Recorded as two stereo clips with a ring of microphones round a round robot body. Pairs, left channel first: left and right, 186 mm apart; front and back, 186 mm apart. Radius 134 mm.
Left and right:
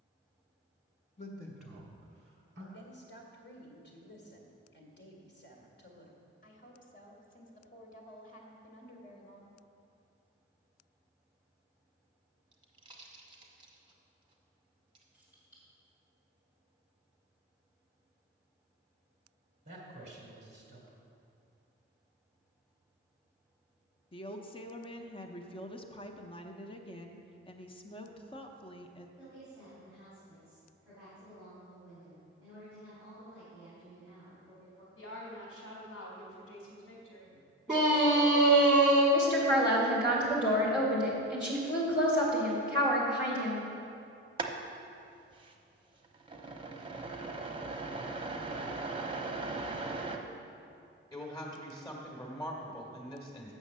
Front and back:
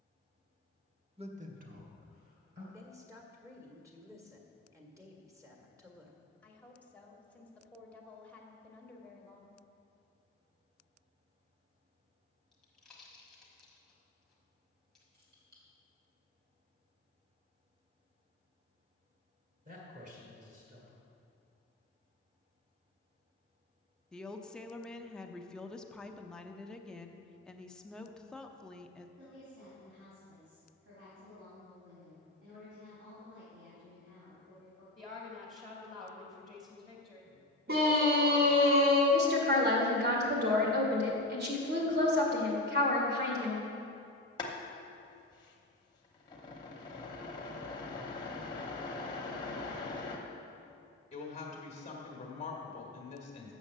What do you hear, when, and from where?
1.2 s a man speaking: 130° left, 1.1 m; by 2.6 s 130° right, 2 m
2.7 s a woman speaking: 105° left, 2.0 m
6.4 s a woman speaking: 80° left, 1.6 m
12.5 s a pop: 85° right, 1.4 m
15.1 s keys jangling: 145° left, 2.5 m
19.6 s a man speaking: 140° right, 2 m
24.1 s a woman speaking: 80° left, 0.7 m
29.2 s a woman speaking: 165° right, 3 m
35.0 s a woman speaking: 115° left, 2.5 m
37.7 s a scream: 175° right, 1.5 m
39.1 s a woman speaking: 160° left, 2 m
44.4 s boiling: 50° right, 0.9 m
51.1 s a woman speaking: 30° left, 1.4 m